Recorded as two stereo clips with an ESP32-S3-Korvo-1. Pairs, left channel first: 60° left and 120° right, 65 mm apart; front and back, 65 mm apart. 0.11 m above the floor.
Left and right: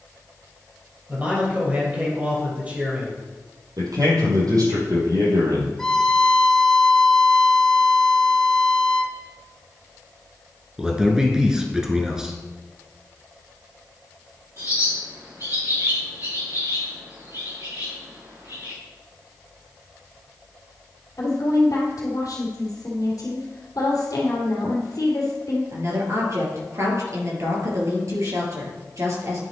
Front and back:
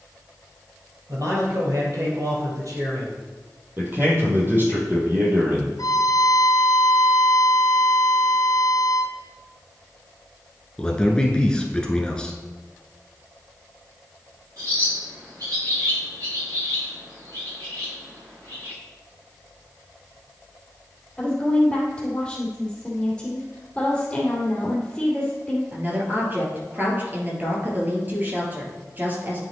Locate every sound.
1.1 s a man speaking: straight behind, 3.5 m
3.8 s a man speaking: 130° right, 3 m
5.8 s a violin: 20° right, 0.8 m
10.8 s a man speaking: 55° right, 1.3 m
14.6 s a bird: 160° right, 4 m
21.2 s a woman speaking: 80° left, 2 m
25.7 s a woman speaking: 130° right, 2.5 m